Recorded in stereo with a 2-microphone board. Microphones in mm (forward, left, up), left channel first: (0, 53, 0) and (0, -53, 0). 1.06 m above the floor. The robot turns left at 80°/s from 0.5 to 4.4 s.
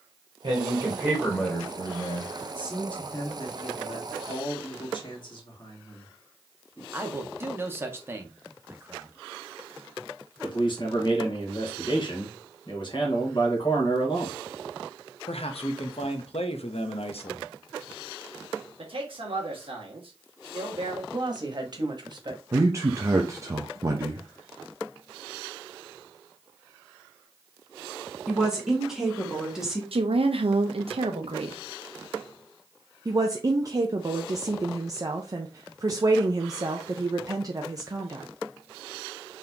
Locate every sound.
0.4 s a man speaking: 130° right, 1.3 m; by 2.4 s 85° left, 1.3 m
2.5 s a man speaking: 160° right, 1.5 m; by 6.8 s 50° left, 1.5 m
6.9 s a man speaking: 25° right (ahead or behind), 0.9 m
10.4 s a man speaking: 50° left (ahead or behind), 1.3 m
15.3 s a man speaking: 75° left (ahead or behind), 0.8 m
18.8 s a man speaking: 60° right (ahead or behind), 1.6 m
21.1 s a woman speaking: 45° right (ahead or behind), 1.1 m
22.5 s a man speaking: 30° right (ahead or behind), 0.7 m
28.3 s a woman speaking: 5° right (ahead or behind), 1.6 m
29.9 s a woman speaking: 65° right (ahead or behind), 0.9 m
33.0 s a woman speaking: 35° right (ahead or behind), 0.6 m